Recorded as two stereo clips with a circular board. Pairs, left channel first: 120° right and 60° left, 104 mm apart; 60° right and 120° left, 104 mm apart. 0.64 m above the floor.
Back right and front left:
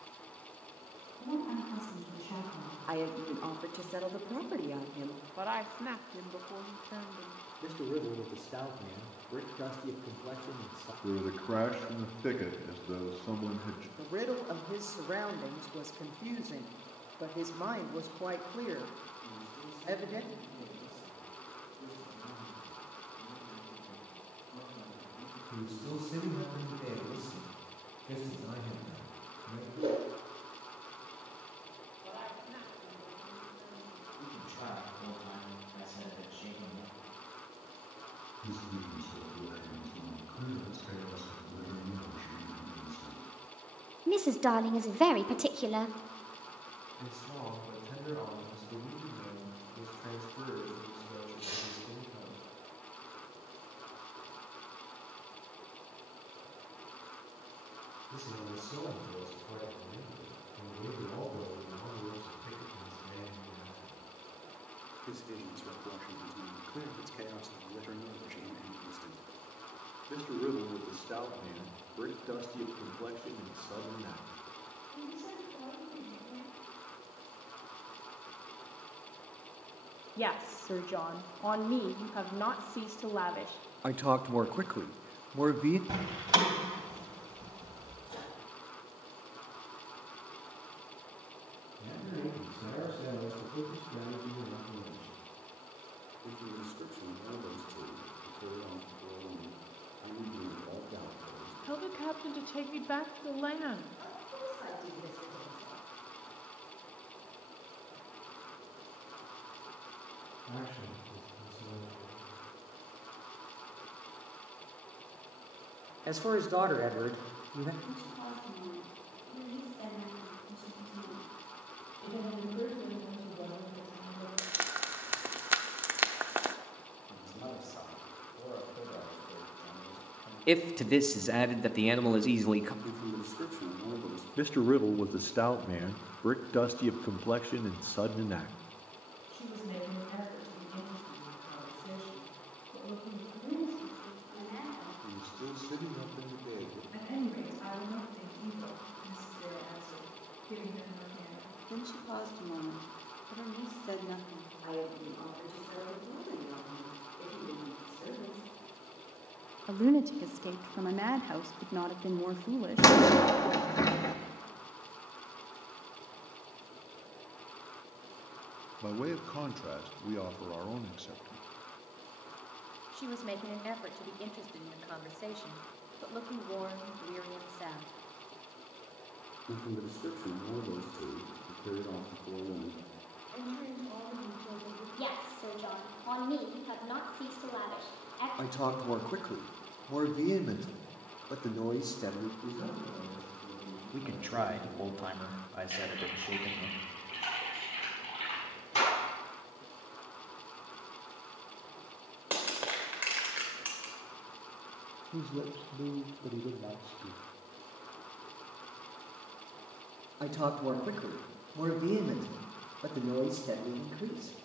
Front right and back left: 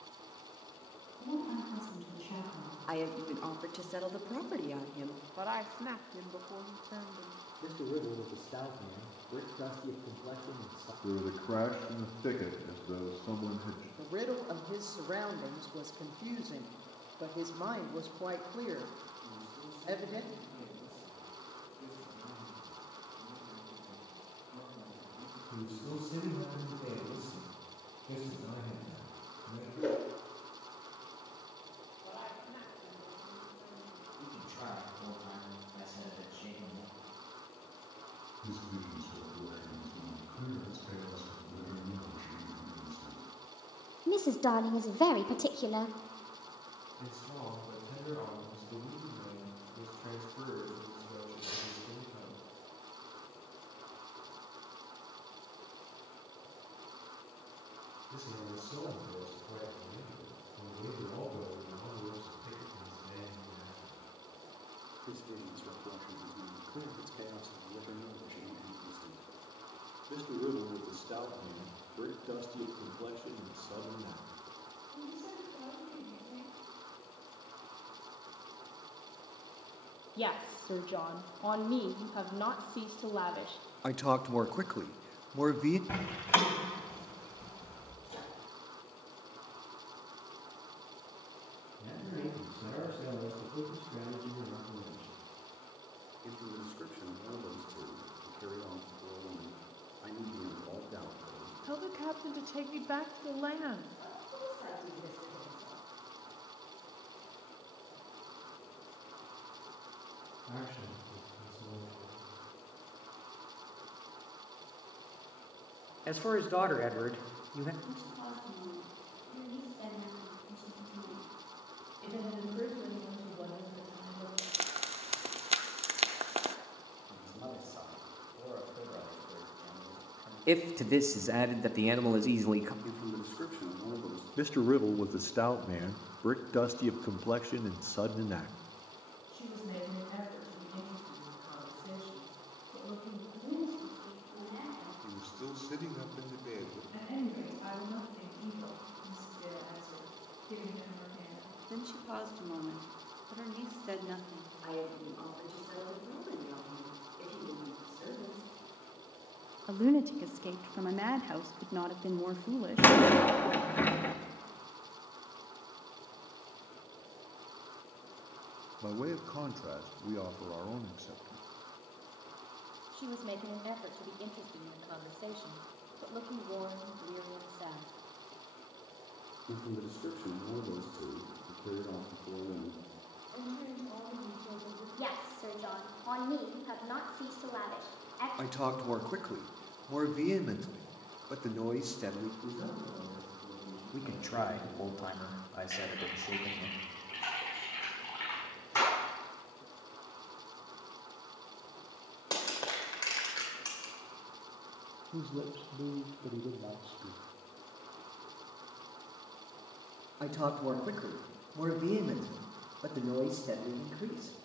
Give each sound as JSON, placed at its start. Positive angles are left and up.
{"t": 1.2, "sound": "a woman speaking", "azimuth_deg": -60, "distance_m": 5.0}
{"t": 2.9, "sound": "a woman speaking", "azimuth_deg": 30, "distance_m": 1.1}
{"t": 5.4, "sound": "a woman speaking", "azimuth_deg": 105, "distance_m": 0.7}
{"t": 7.6, "sound": "a man speaking", "azimuth_deg": -30, "distance_m": 1.3}
{"t": 11.0, "sound": "a man speaking", "azimuth_deg": -30, "distance_m": 1.0}
{"t": 14.0, "sound": "a woman speaking", "azimuth_deg": 105, "distance_m": 1.2}
{"t": 19.2, "sound": "a man speaking", "azimuth_deg": -175, "distance_m": 7.0}
{"t": 25.5, "sound": "a man speaking", "azimuth_deg": -30, "distance_m": 3.5}
{"t": 29.8, "sound": "a whoosh", "azimuth_deg": 15, "distance_m": 3.5}
{"t": 32.0, "sound": "a woman speaking", "azimuth_deg": -30, "distance_m": 3.0}
{"t": 34.2, "sound": "a man speaking", "azimuth_deg": -115, "distance_m": 5.5}
{"t": 38.4, "sound": "a man speaking", "azimuth_deg": 175, "distance_m": 7.5}
{"t": 44.1, "sound": "a woman speaking", "azimuth_deg": -20, "distance_m": 0.7}
{"t": 47.0, "sound": "a man speaking", "azimuth_deg": -35, "distance_m": 4.0}
{"t": 51.4, "sound": "tearing paper", "azimuth_deg": -100, "distance_m": 5.5}
{"t": 58.1, "sound": "a man speaking", "azimuth_deg": -60, "distance_m": 6.5}
{"t": 65.1, "sound": "a man speaking", "azimuth_deg": 145, "distance_m": 1.5}
{"t": 70.1, "sound": "a man speaking", "azimuth_deg": 135, "distance_m": 1.7}
{"t": 74.9, "sound": "a woman speaking", "azimuth_deg": 180, "distance_m": 3.0}
{"t": 80.2, "sound": "a woman speaking", "azimuth_deg": -65, "distance_m": 0.8}
{"t": 83.8, "sound": "a man speaking", "azimuth_deg": 25, "distance_m": 0.5}
{"t": 85.9, "sound": "a door slam", "azimuth_deg": 10, "distance_m": 3.0}
{"t": 88.0, "sound": "a microwave", "azimuth_deg": -75, "distance_m": 5.5}
{"t": 91.8, "sound": "a man speaking", "azimuth_deg": -130, "distance_m": 5.5}
{"t": 96.2, "sound": "a man speaking", "azimuth_deg": 45, "distance_m": 1.8}
{"t": 101.6, "sound": "a woman speaking", "azimuth_deg": 170, "distance_m": 0.9}
{"t": 104.0, "sound": "a woman speaking", "azimuth_deg": -40, "distance_m": 6.5}
{"t": 110.5, "sound": "a man speaking", "azimuth_deg": -140, "distance_m": 6.0}
{"t": 116.1, "sound": "a man speaking", "azimuth_deg": 10, "distance_m": 1.2}
{"t": 117.8, "sound": "a woman speaking", "azimuth_deg": -85, "distance_m": 5.5}
{"t": 122.0, "sound": "a woman speaking", "azimuth_deg": -155, "distance_m": 3.0}
{"t": 124.4, "sound": "frying", "azimuth_deg": 130, "distance_m": 0.7}
{"t": 127.1, "sound": "a man speaking", "azimuth_deg": -175, "distance_m": 3.0}
{"t": 130.5, "sound": "a man speaking", "azimuth_deg": 160, "distance_m": 0.7}
{"t": 132.8, "sound": "a man speaking", "azimuth_deg": 10, "distance_m": 1.7}
{"t": 134.4, "sound": "a man speaking", "azimuth_deg": -75, "distance_m": 0.6}
{"t": 139.3, "sound": "a woman speaking", "azimuth_deg": -110, "distance_m": 5.5}
{"t": 143.3, "sound": "a woman speaking", "azimuth_deg": 160, "distance_m": 3.5}
{"t": 145.0, "sound": "a man speaking", "azimuth_deg": 25, "distance_m": 1.9}
{"t": 146.9, "sound": "a woman speaking", "azimuth_deg": -50, "distance_m": 7.0}
{"t": 151.7, "sound": "a woman speaking", "azimuth_deg": -160, "distance_m": 1.4}
{"t": 154.6, "sound": "a woman speaking", "azimuth_deg": -150, "distance_m": 8.5}
{"t": 159.7, "sound": "a woman speaking", "azimuth_deg": 85, "distance_m": 0.6}
{"t": 162.8, "sound": "a door slam", "azimuth_deg": -115, "distance_m": 0.7}
{"t": 168.8, "sound": "a man speaking", "azimuth_deg": 140, "distance_m": 0.7}
{"t": 172.9, "sound": "a woman speaking", "azimuth_deg": 150, "distance_m": 0.9}
{"t": 179.5, "sound": "a man speaking", "azimuth_deg": -65, "distance_m": 1.3}
{"t": 183.3, "sound": "a woman speaking", "azimuth_deg": -15, "distance_m": 3.0}
{"t": 185.0, "sound": "a woman speaking", "azimuth_deg": -115, "distance_m": 1.5}
{"t": 188.4, "sound": "a man speaking", "azimuth_deg": -155, "distance_m": 1.3}
{"t": 192.4, "sound": "a man speaking", "azimuth_deg": -45, "distance_m": 6.5}
{"t": 193.9, "sound": "a man speaking", "azimuth_deg": -10, "distance_m": 1.6}
{"t": 195.7, "sound": "typing on a keyboard", "azimuth_deg": -125, "distance_m": 6.5}
{"t": 202.3, "sound": "crushing", "azimuth_deg": -10, "distance_m": 3.5}
{"t": 205.1, "sound": "a man speaking", "azimuth_deg": 105, "distance_m": 0.9}
{"t": 210.2, "sound": "a man speaking", "azimuth_deg": 85, "distance_m": 1.3}